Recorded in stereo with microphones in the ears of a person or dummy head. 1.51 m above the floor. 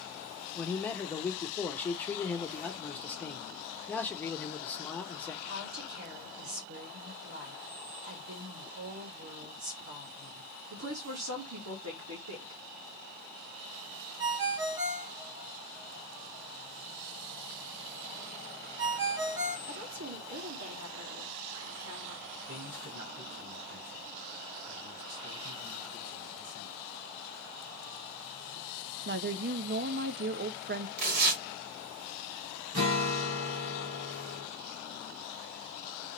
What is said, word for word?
When he met her the week before, she had treated him with the utmost esteem. Now she greeted him with a smile and said, How to carry the spring of life had been the whole world's problem. The place where some people think they think. I don't see anything that happened. Things could not be true. Neither you nor my dear old friend.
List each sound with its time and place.
0.6 s a man speaking: 15° left (ahead or behind), 1.0 m
5.4 s a woman speaking: 60° right (ahead or behind), 2 m
10.7 s a woman speaking: 60° right (ahead or behind), 1.6 m
14.2 s a ringtone: 20° right (ahead or behind), 0.5 m
19.7 s a woman speaking: 60° right (ahead or behind), 1.8 m
22.5 s a man speaking: 50° right (ahead or behind), 2 m
29.1 s a woman speaking: 45° right (ahead or behind), 0.6 m
31.0 s tearing paper: 50° right (ahead or behind), 1.6 m
32.7 s a guitar: 40° right (ahead or behind), 1.5 m